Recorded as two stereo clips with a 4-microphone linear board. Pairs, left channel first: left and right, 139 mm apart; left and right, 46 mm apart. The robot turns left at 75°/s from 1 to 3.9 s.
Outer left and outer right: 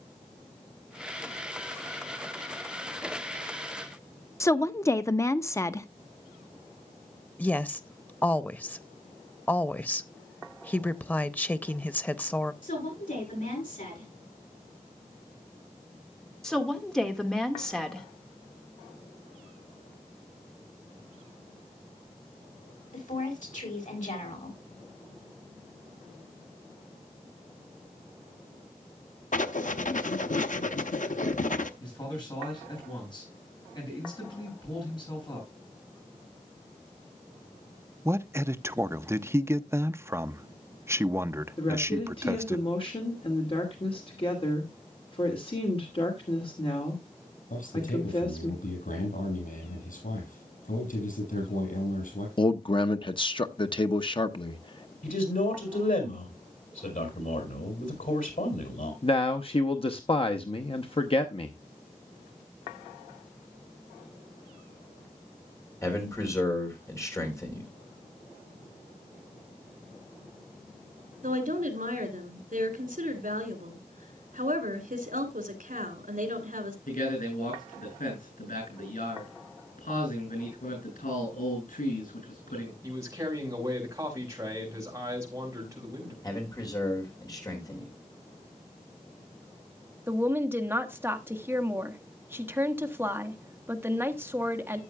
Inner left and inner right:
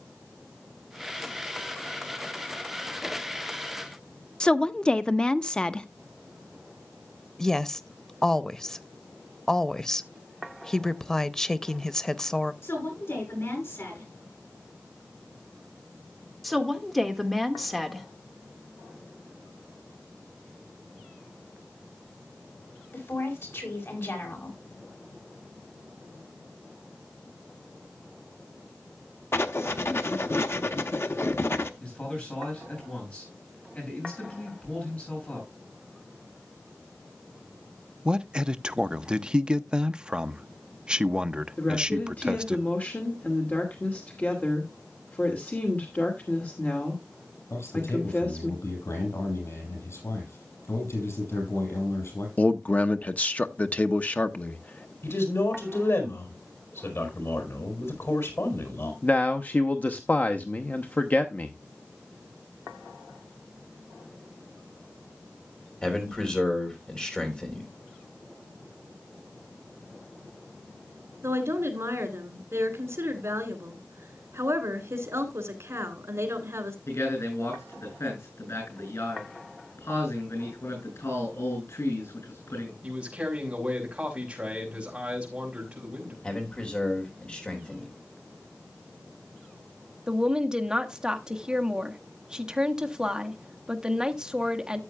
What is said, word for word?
So one day the man said, "Yes, always, always," he replied, shaking his head sore. So one day the man said, So one day the man said, The forest trees in general. His father saw it at once, and instantly pulled himself up. What editorial did he get that from? She wondered as she protested. The emotion and the darkness together, for it seemed darkness now. I confess me. Will be a grand army man and his wife. Don't take visit their boy Elmer's wife. Old Grammont had struck the table sharply. It is not a dilemma, said Doctor Martineau, with a corresponding law. Now she will despise me and forget me. Heaven preserve and strengthen you. Though I don't admire them, they are considered valuable. However, his elk was a cow, and they don't have a... Together they walked to the fence at the back of the yard, pausing beneath one of the tall old trees which was putting... He was carrying away the coffee tray, and his eyes wandered to the window. Heaven preserve and strengthen you. The woman did not stop to hear more. She turned to fly, but the knight's sword and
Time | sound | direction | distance
4.4 | a woman speaking | 20° left (ahead or behind) | 0.6 m
7.4 | a woman speaking | 15° left (ahead or behind) | 0.5 m
12.6 | a woman speaking | 70° left (ahead or behind) | 9.5 m
16.4 | a woman speaking | 5° left (ahead or behind) | 1.8 m
22.9 | a woman speaking | 70° left (ahead or behind) | 5 m
29.3 | writing | 70° left (ahead or behind) | 0.8 m
31.8 | a man speaking | 35° left (ahead or behind) | 7.5 m
38.0 | a man speaking | 20° right (ahead or behind) | 0.5 m
41.6 | a woman speaking | 40° left (ahead or behind) | 2.5 m
47.5 | a man speaking | 75° left (ahead or behind) | 7 m
52.4 | a man speaking | 35° left (ahead or behind) | 0.8 m
55.0 | a man speaking | 75° left (ahead or behind) | 4 m
59.0 | a man speaking | 40° left (ahead or behind) | 0.8 m
65.8 | a man speaking | 20° left (ahead or behind) | 3.5 m
71.2 | a woman speaking | 80° right | 3 m
76.9 | a man speaking | 85° left | 8 m
82.8 | a man speaking | 25° right (ahead or behind) | 5 m
86.2 | a man speaking | 25° left (ahead or behind) | 4 m
90.1 | a woman speaking | 15° right (ahead or behind) | 1.3 m